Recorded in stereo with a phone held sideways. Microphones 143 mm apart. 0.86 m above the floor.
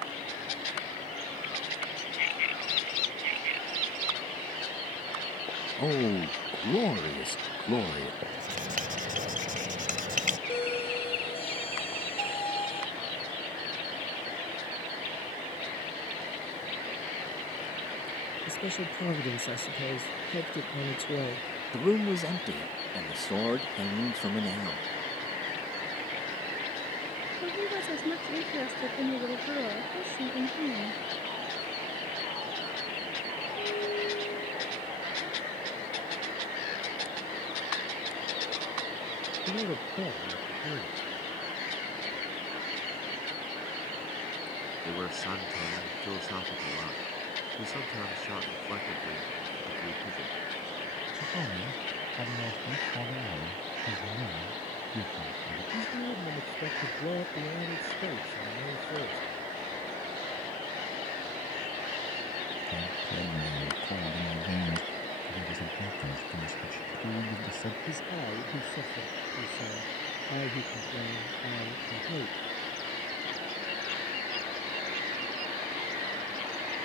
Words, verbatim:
Oh, glorious, glorious. A special providence, I suppose, helped it on its way. The room was empty, and the sword hanging from a nail. So he was as much interested in the little girl as she in him. He wrote a poem at the hearing. They were a suntan, philosophical lot, who sometimes shot reflectively at the blue pigeon. Tony, having lost much father own, his name, different. He didn't even expect to blow up the United States on May first. That dead man crawled in my veins, but it was a blackness gas which proved the sub. It is I who suffer, he said. I who complain, I who hope.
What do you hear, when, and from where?
5.8 s a man speaking: 35° left (ahead or behind)
8.2 s writing: 70° right (ahead or behind)
10.5 s a doorbell: 40° left (ahead or behind)
18.5 s a man speaking: 40° left (ahead or behind)
21.7 s a man speaking: centre (ahead or behind)
27.4 s a woman speaking: 15° right (ahead or behind)
33.5 s a violin: 80° left
39.5 s a man speaking: centre (ahead or behind)
44.9 s a man speaking: centre (ahead or behind)
51.1 s a man speaking: 5° right (ahead or behind)
55.7 s a man speaking: 45° left (ahead or behind)
62.7 s a man speaking: 75° left (ahead or behind)
67.9 s a man speaking: 60° left (ahead or behind)